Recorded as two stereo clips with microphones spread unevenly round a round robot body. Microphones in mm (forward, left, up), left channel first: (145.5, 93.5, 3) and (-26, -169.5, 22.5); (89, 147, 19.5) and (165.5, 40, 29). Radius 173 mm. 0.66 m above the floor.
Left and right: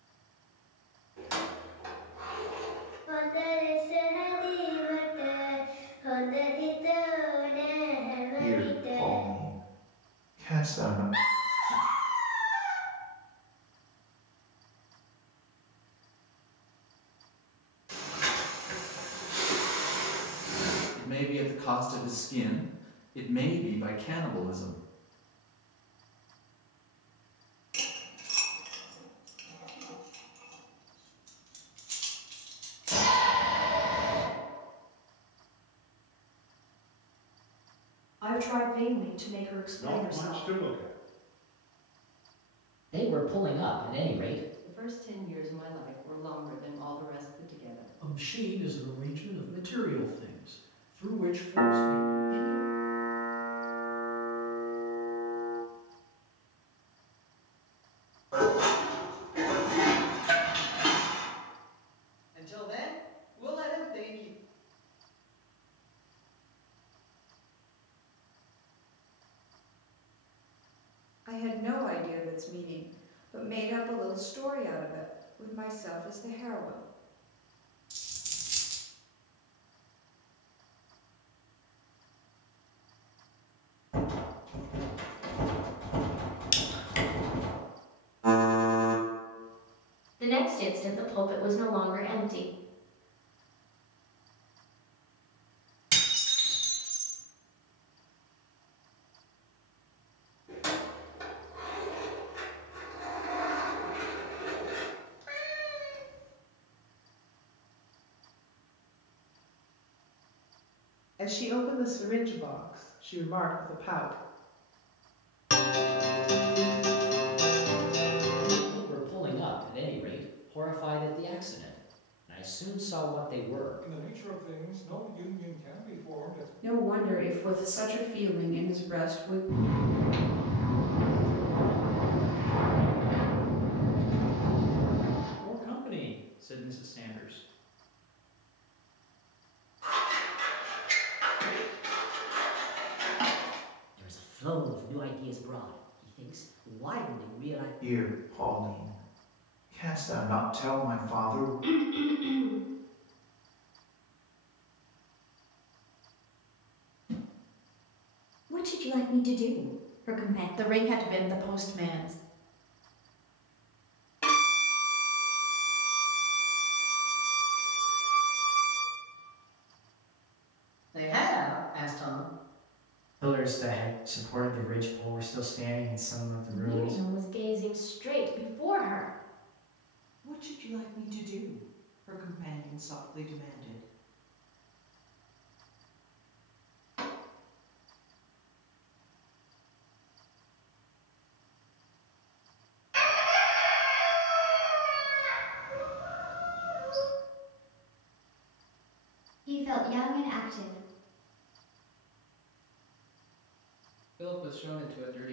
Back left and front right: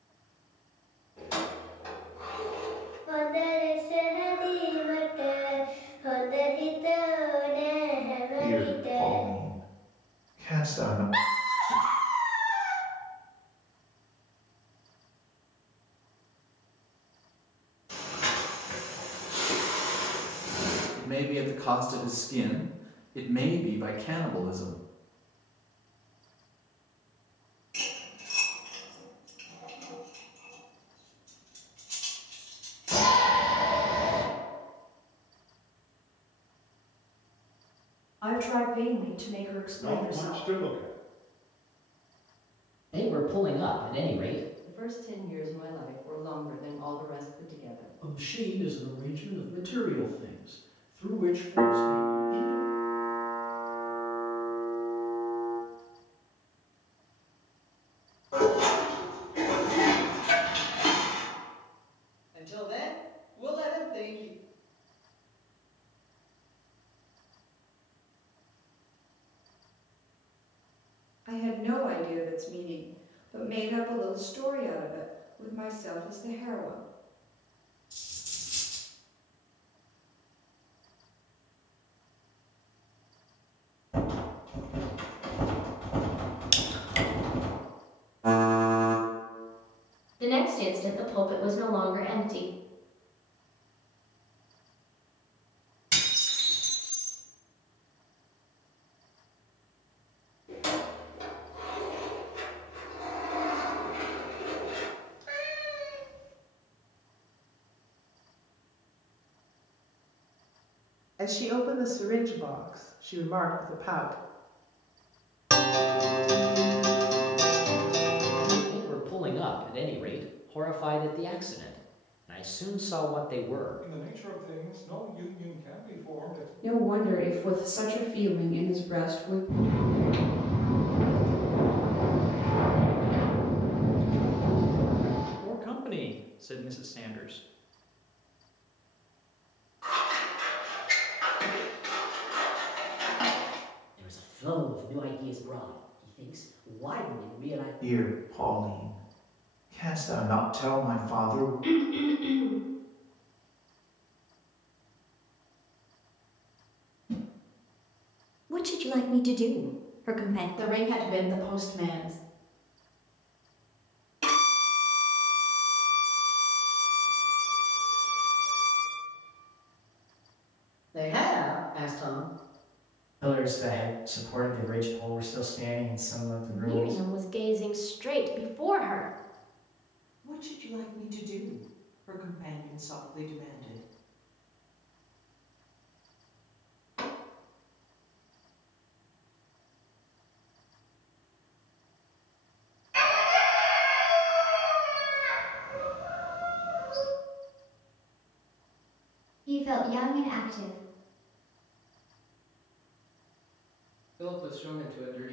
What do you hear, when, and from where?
1.2 s keys jangling: 155° right, 1.2 m
3.1 s singing: 120° left, 1.0 m
8.4 s a man speaking: 130° right, 1.0 m
11.1 s laughter: 50° left, 0.6 m
17.9 s breathing: 155° right, 1.3 m
21.0 s a man speaking: 15° left, 0.5 m
27.7 s cutlery clinking: 100° right, 0.7 m
32.9 s a shout: 95° left, 0.6 m
38.2 s a woman speaking: 140° right, 1.7 m
39.8 s a man speaking: 140° left, 0.7 m
42.9 s a man speaking: 150° right, 1.8 m
44.6 s a woman speaking: 95° right, 1.1 m
48.0 s a man speaking: 145° right, 1.7 m
51.6 s a piano: 135° right, 1.1 m
58.3 s dishes clattering: 160° left, 0.5 m
62.3 s a woman speaking: 125° left, 1.0 m
71.2 s a woman speaking: 40° right, 0.8 m
77.9 s a dropped coin: 125° right, 0.5 m
83.9 s a rattle: 155° right, 1.7 m
86.5 s a crack: 10° right, 0.7 m
88.2 s typing on a keyboard: 135° right, 1.1 m
90.2 s a woman speaking: 135° left, 1.2 m
95.9 s dishes clattering: 85° right, 1.4 m
100.5 s keys jangling: 155° left, 0.6 m
105.0 s a cat meowing: 40° right, 0.6 m
111.2 s a woman speaking: straight ahead, 0.6 m
115.5 s a guitar: 10° left, 0.8 m
118.7 s a man speaking: 65° left, 0.5 m
123.8 s a man speaking: 135° right, 1.4 m
126.6 s a woman speaking: 165° right, 1.5 m
129.5 s snoring: 155° right, 1.5 m
135.4 s a man speaking: 50° left, 0.5 m
139.8 s scissors: 155° right, 0.5 m
144.0 s a man speaking: 90° right, 0.7 m
147.8 s a man speaking: 105° left, 1.0 m
151.6 s throat clearing: 160° right, 1.7 m
157.1 s a whoosh: 150° right, 0.8 m
158.5 s a woman speaking: 40° left, 0.5 m
160.6 s a woman speaking: 85° right, 0.5 m
164.2 s a violin: 30° right, 0.8 m
170.9 s a man speaking: 140° right, 1.2 m
173.2 s a man speaking: 150° right, 1.8 m
176.5 s a woman speaking: 40° left, 0.6 m
180.2 s a woman speaking: 170° left, 0.8 m
187.0 s tapping: 155° right, 1.7 m
192.9 s a bird: 70° right, 1.0 m
199.5 s a woman speaking: 95° right, 1.7 m
204.2 s a man speaking: 95° right, 0.7 m